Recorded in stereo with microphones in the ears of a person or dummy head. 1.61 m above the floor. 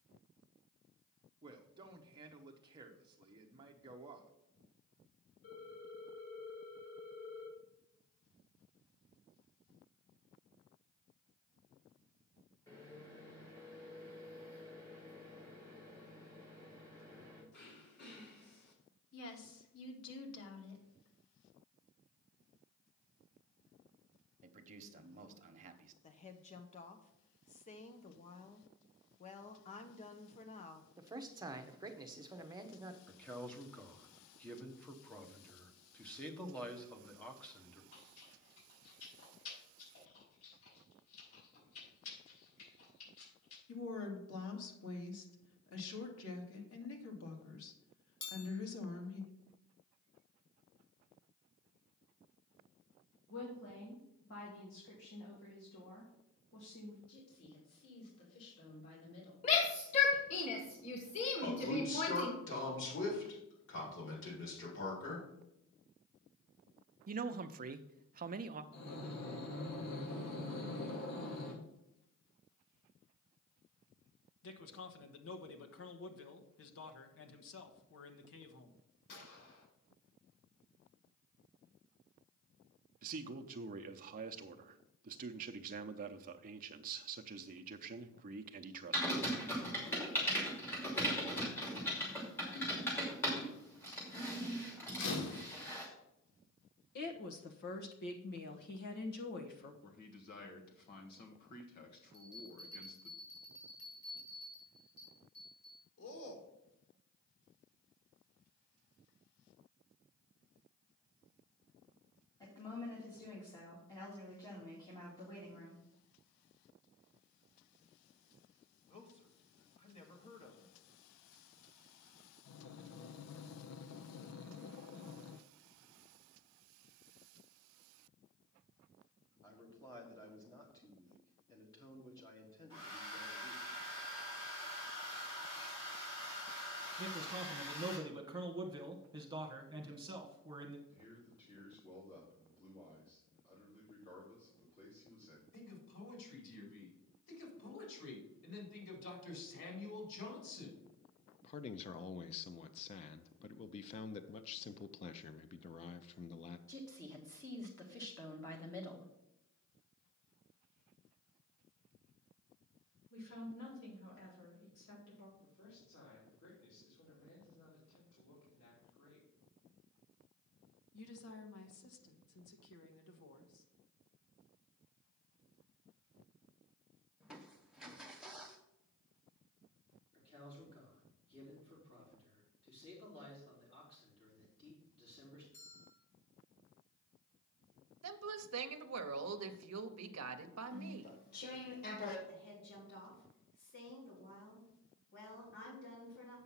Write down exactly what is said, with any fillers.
Well, don't handle it carelessly. It might go off. Yes, you do doubt it. They produced a most unhappy... The head jumped off, saying the while, well, I'm done for now. The first sign of greatness is when a man did not... Our cows were gone, given for provender, to save the lives of the oxen. He wore a blouse waist, a short jacket, and knickerbockers. Under his arm, he... Gwynplaine, by the inscription over his door, was soon... Gypsy had seized the fishbone by the middle. Mister Penis, you seem a to be pointing... Tom Swift, complimented Mister Parker. You know, Humphrey, how many... Dick was confident that nobody but Colonel Woodville, his daughter, and himself were in the cave home. To see gold jewelry of the highest order, the student should examine that of the ancients, such as the Egyptian, Greek, and Etruscan. It was the first big meal he had enjoyed for... Where he desired to find some pretext for war against the... Oh! At the moment of his doing so, an elderly gentleman came out of the waiting room. No, sir. I've never heard of him. I replied that I was not too weak, in a tone which I intended to be very weak. Dick was confident that nobody but Colonel Woodville, his daughter, and himself were in the... Here the tears welled up in the blue eyes, utterly regardless of the place he was in. Think of poetry, dear me. Think of poetry, and then think of Doctor Samuel Johnson. Partings are always somewhat sad, but it will be found that much simple pleasure may be derived from the Latin... Gypsy had seized the fishbone by the middle. We found nothing, however, except about the first sign of greatness is when a man does not attempt to look at that great. You desire my assistance in securing a divorce? Our cows were gone, given for provender, to save the lives of the oxen during the deep December... Simplest thing in the world if you'll be guided by me. Chewing the emperor, the head jumped off, saying the while, well, I'm done for now.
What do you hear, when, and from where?
1.4 s a man speaking: 20° right (ahead or behind), 0.8 m
5.4 s a ringtone: 75° left (ahead or behind), 5.5 m
12.7 s a microwave: 25° left (ahead or behind), 3 m
17.5 s throat clearing: 65° left (ahead or behind), 2.5 m
19.1 s a woman speaking: 70° left (ahead or behind), 2 m
24.4 s a man speaking: 45° right (ahead or behind), 0.9 m
26.0 s a woman speaking: 45° left (ahead or behind), 0.9 m
31.0 s a man speaking: 15° right (ahead or behind), 0.9 m
33.1 s a man speaking: 10° left (ahead or behind), 1.1 m
37.9 s chewing: 75° left (ahead or behind), 5 m
43.7 s a woman speaking: 75° left (ahead or behind), 2.5 m
48.2 s a chime: 55° left (ahead or behind), 5 m
53.3 s a woman speaking: 75° left (ahead or behind), 2.5 m
57.1 s a woman speaking: 70° left (ahead or behind), 3 m
59.4 s a shout: 35° left (ahead or behind), 1.4 m
61.4 s a man speaking: 75° left (ahead or behind), 5 m
67.1 s a man speaking: 40° right (ahead or behind), 0.6 m
68.7 s breathing: 85° left, 5.5 m
74.4 s a man speaking: 70° left (ahead or behind), 1.1 m
79.1 s a gunshot: 65° left (ahead or behind), 5 m
83.0 s a man speaking: 50° right (ahead or behind), 0.6 m
88.9 s typing on a keyboard: 20° left (ahead or behind), 2.5 m
95.0 s a camera shutter: 75° left (ahead or behind), 3 m
97.0 s a woman speaking: 65° left (ahead or behind), 1.3 m
99.8 s a man speaking: 55° left (ahead or behind), 1.5 m
102.1 s a bell: 60° left (ahead or behind), 4.5 m
106.0 s a man speaking: 80° left, 5 m
112.4 s a woman speaking: 25° left (ahead or behind), 2.5 m
118.9 s a man speaking: 35° left (ahead or behind), 1.8 m
122.5 s breathing: 80° left, 0.6 m
129.4 s a man speaking: 25° left (ahead or behind), 1.8 m
132.7 s a hair dryer: 30° left (ahead or behind), 2.5 m
137.0 s a man speaking: 15° right (ahead or behind), 1.5 m
140.9 s a man speaking: 35° left (ahead or behind), 3.5 m
145.5 s a man speaking: 70° left (ahead or behind), 4.5 m
151.4 s a man speaking: 35° left (ahead or behind), 0.5 m
156.7 s a woman speaking: 20° left (ahead or behind), 1.7 m
163.1 s a woman speaking: 75° left (ahead or behind), 4 m
165.4 s a man speaking: 75° left (ahead or behind), 3 m
170.9 s a woman speaking: 70° left (ahead or behind), 1.4 m
177.2 s crushing: centre (ahead or behind), 0.9 m
180.1 s a man speaking: 35° left (ahead or behind), 4 m
185.5 s a bell: 45° left (ahead or behind), 2.5 m
188.0 s a woman speaking: 80° right, 0.8 m
190.7 s chewing: 55° left (ahead or behind), 1.4 m
192.3 s a woman speaking: 60° left (ahead or behind), 4 m